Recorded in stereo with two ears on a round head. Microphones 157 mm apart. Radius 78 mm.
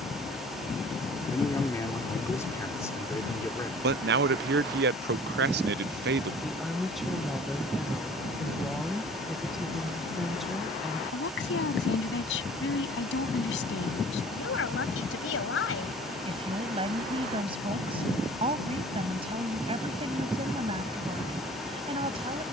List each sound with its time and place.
1.3 s a man speaking: 15° left (ahead or behind)
3.8 s a man speaking: 60° right (ahead or behind)
6.4 s a woman speaking: centre (ahead or behind)
11.1 s a woman speaking: 75° left (ahead or behind)
14.3 s a woman speaking: 80° left
16.2 s a woman speaking: 30° right (ahead or behind)